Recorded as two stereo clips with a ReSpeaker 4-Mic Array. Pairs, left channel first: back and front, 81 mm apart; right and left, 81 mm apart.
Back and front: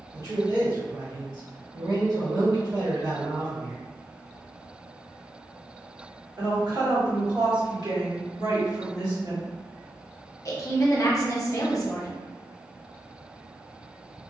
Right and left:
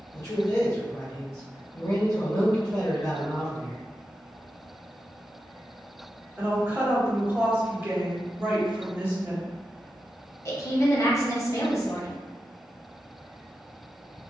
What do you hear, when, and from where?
0.1 s a man speaking: 40° right, 0.9 m
6.4 s a woman speaking: 30° left, 1.3 m
10.4 s a woman speaking: 135° right, 0.8 m